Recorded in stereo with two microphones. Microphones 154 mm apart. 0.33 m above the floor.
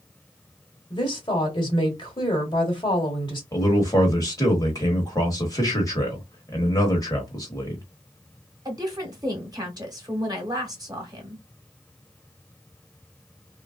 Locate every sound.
0.9 s a woman speaking: 30° left (ahead or behind), 1.3 m
3.5 s a man speaking: 25° left (ahead or behind), 1.0 m
8.7 s a woman speaking: 25° right (ahead or behind), 1.3 m